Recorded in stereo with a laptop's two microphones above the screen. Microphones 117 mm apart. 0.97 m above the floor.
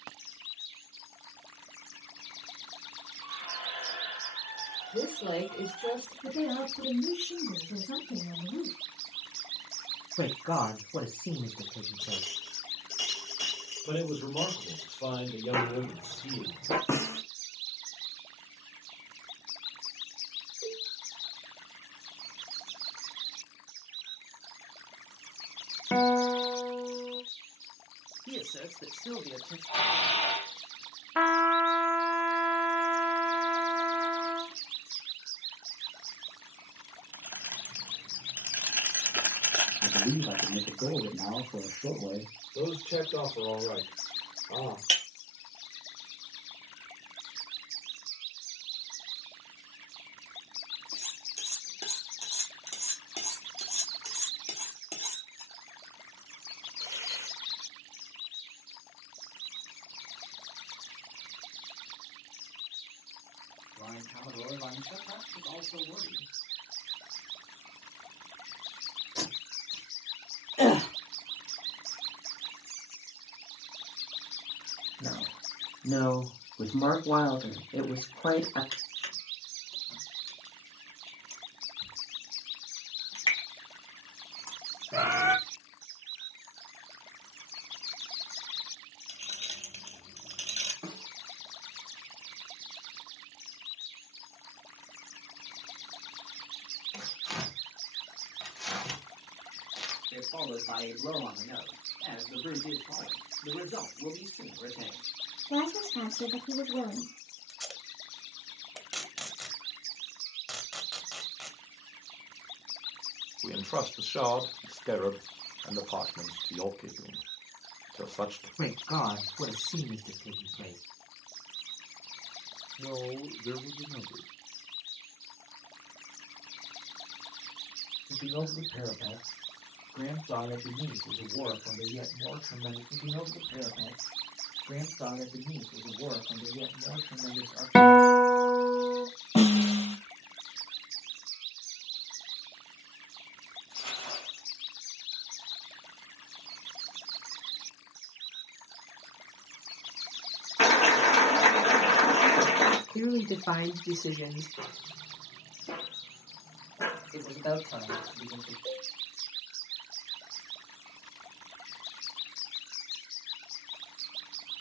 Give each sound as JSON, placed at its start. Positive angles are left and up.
{"t": 3.2, "sound": "a squeak", "side_deg": 70, "distance_m": 2.5}
{"t": 4.9, "sound": "a woman speaking", "side_deg": 55, "distance_m": 3.0}
{"t": 6.2, "sound": "a woman speaking", "side_deg": 80, "distance_m": 2.0}
{"t": 10.2, "sound": "a man speaking", "side_deg": 40, "distance_m": 0.6}
{"t": 12.0, "sound": "a clink", "side_deg": 80, "distance_m": 2.5}
{"t": 13.8, "sound": "a man speaking", "side_deg": 60, "distance_m": 1.9}
{"t": 15.5, "sound": "footsteps", "side_deg": 25, "distance_m": 1.2}
{"t": 16.9, "sound": "a snare drum", "side_deg": 25, "distance_m": 0.6}
{"t": 20.6, "sound": "a cowbell", "side_deg": -25, "distance_m": 1.2}
{"t": 25.9, "sound": "a guitar", "side_deg": 20, "distance_m": 0.6}
{"t": 28.3, "sound": "a man speaking", "side_deg": 0, "distance_m": 0.7}
{"t": 29.7, "sound": "dishes clattering", "side_deg": 60, "distance_m": 2.5}
{"t": 31.1, "sound": "a trumpet", "side_deg": -10, "distance_m": 0.6}
{"t": 37.1, "sound": "keys jangling", "side_deg": -15, "distance_m": 0.5}
{"t": 39.8, "sound": "a man speaking", "side_deg": -20, "distance_m": 1.4}
{"t": 42.5, "sound": "a man speaking", "side_deg": 65, "distance_m": 3.0}
{"t": 44.9, "sound": "breaking glass", "side_deg": -75, "distance_m": 0.7}
{"t": 50.9, "sound": "cutlery clinking", "side_deg": 60, "distance_m": 1.2}
{"t": 56.8, "sound": "a hiss", "side_deg": -25, "distance_m": 0.8}
{"t": 63.8, "sound": "a man speaking", "side_deg": 55, "distance_m": 3.0}
{"t": 69.2, "sound": "tape being pulled", "side_deg": -30, "distance_m": 1.0}
{"t": 70.6, "sound": "a gasp", "side_deg": 65, "distance_m": 2.5}
{"t": 75.0, "sound": "a woman speaking", "side_deg": 50, "distance_m": 1.2}
{"t": 78.7, "sound": "crushing", "side_deg": 50, "distance_m": 1.9}
{"t": 84.9, "sound": "a bird", "side_deg": -20, "distance_m": 0.7}
{"t": 89.1, "sound": "keys jangling", "side_deg": -75, "distance_m": 0.7}
{"t": 90.8, "sound": "a snare drum", "side_deg": -40, "distance_m": 1.0}
{"t": 96.9, "sound": "tearing paper", "side_deg": 5, "distance_m": 0.7}
{"t": 100.1, "sound": "a man speaking", "side_deg": 85, "distance_m": 2.5}
{"t": 105.5, "sound": "a woman speaking", "side_deg": 70, "distance_m": 0.9}
{"t": 107.5, "sound": "tape being pulled", "side_deg": 0, "distance_m": 0.8}
{"t": 113.4, "sound": "a man speaking", "side_deg": -5, "distance_m": 0.7}
{"t": 118.6, "sound": "a man speaking", "side_deg": 35, "distance_m": 1.5}
{"t": 122.8, "sound": "a man speaking", "side_deg": 15, "distance_m": 0.6}
{"t": 128.1, "sound": "a man speaking", "side_deg": 80, "distance_m": 2.0}
{"t": 132.9, "sound": "a man speaking", "side_deg": -15, "distance_m": 1.4}
{"t": 137.8, "sound": "a guitar", "side_deg": 5, "distance_m": 0.6}
{"t": 139.3, "sound": "a snare drum", "side_deg": 70, "distance_m": 1.9}
{"t": 143.7, "sound": "crumpling", "side_deg": 60, "distance_m": 3.0}
{"t": 150.6, "sound": "a clap", "side_deg": 65, "distance_m": 1.3}
{"t": 152.9, "sound": "a woman speaking", "side_deg": 30, "distance_m": 0.6}
{"t": 154.6, "sound": "footsteps", "side_deg": 60, "distance_m": 2.5}
{"t": 157.1, "sound": "a man speaking", "side_deg": 60, "distance_m": 2.5}
{"t": 158.7, "sound": "a cowbell", "side_deg": 25, "distance_m": 0.8}